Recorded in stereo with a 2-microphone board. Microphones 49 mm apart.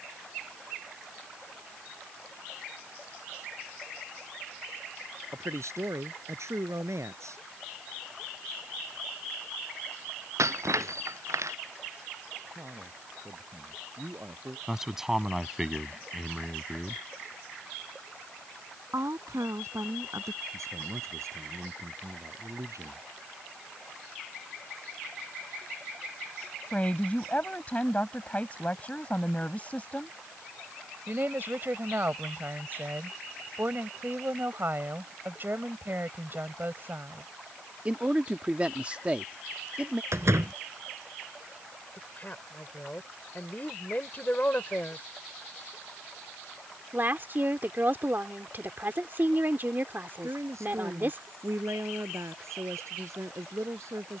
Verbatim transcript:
A pretty story, a true romance. That's what Tom and I figured, Amory agreed. All pearls, Bunny, of the... He spent much of his time in thinking about religion. Ray, did you ever attend Doctor Kite's lectures on the nervous system? Your name is Richard Hanau, Blenkiron said. Born in Cleveland, Ohio, of German parentage on both sides. In order to prevent mistake, it may... It's cats, my girls, and leave men to their own affairs. Last year, the girls belonging to the present senior and junior classes met on this... We lay on our backs so as to present as little surface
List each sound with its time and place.
5.3 s a man speaking: 80° right
10.4 s breaking glass: 90° right
12.6 s a man speaking: 50° right (ahead or behind)
14.7 s a man speaking: 10° right (ahead or behind)
18.9 s a woman speaking: 80° right
20.5 s a man speaking: 85° right
26.7 s a woman speaking: 30° left (ahead or behind)
31.1 s a woman speaking: 45° right (ahead or behind)
37.9 s a man speaking: 25° right (ahead or behind)
40.1 s a door slam: 70° right (ahead or behind)
42.0 s a woman speaking: 40° left (ahead or behind)
46.9 s a woman speaking: 45° right (ahead or behind)
50.2 s a woman speaking: 75° right (ahead or behind)